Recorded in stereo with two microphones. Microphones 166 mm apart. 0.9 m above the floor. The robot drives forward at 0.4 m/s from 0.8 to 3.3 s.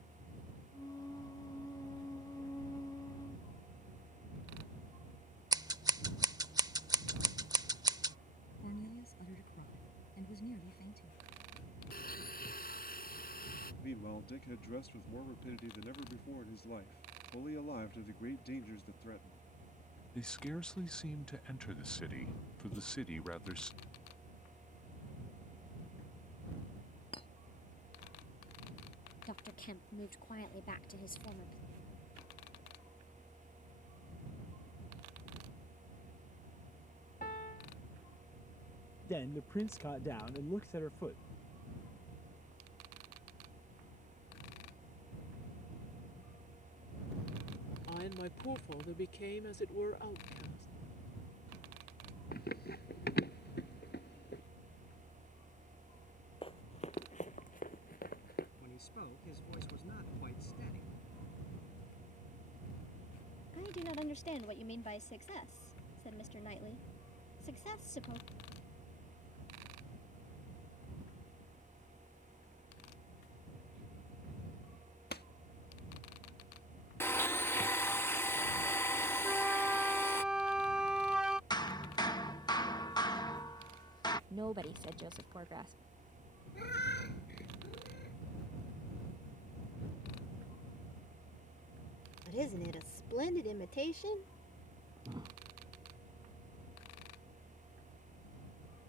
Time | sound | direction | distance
5.5 | scissors | 20° right (ahead or behind) | ?
8.6 | a woman speaking | 60° left (ahead or behind) | ?
11.9 | a blender | 55° left (ahead or behind) | ?
13.8 | a man speaking | 65° left (ahead or behind) | ?
20.1 | a man speaking | 5° left (ahead or behind) | ?
22.7 | a thud | 40° left (ahead or behind) | ?
27.1 | a clink | 30° left (ahead or behind) | ?
29.3 | a woman speaking | 50° left (ahead or behind) | ?
37.2 | a piano | 50° left (ahead or behind) | ?
39.1 | a man speaking | 15° left (ahead or behind) | ?
47.9 | a woman speaking | 70° left (ahead or behind) | ?
52.3 | running footsteps | 60° left (ahead or behind) | ?
56.4 | running footsteps | 30° left (ahead or behind) | ?
58.6 | a man speaking | 65° left (ahead or behind) | ?
63.5 | a woman speaking | 40° left (ahead or behind) | ?
75.1 | a pop | 65° left (ahead or behind) | ?
77.0 | a blender | 15° left (ahead or behind) | ?
79.2 | a flute | 5° right (ahead or behind) | ?
81.5 | hammering | 25° left (ahead or behind) | ?
84.3 | a woman speaking | 25° right (ahead or behind) | ?
86.5 | a cat meowing | 70° left (ahead or behind) | ?
92.3 | a woman speaking | 55° left (ahead or behind) | ?
95.0 | a thud | 25° right (ahead or behind) | ?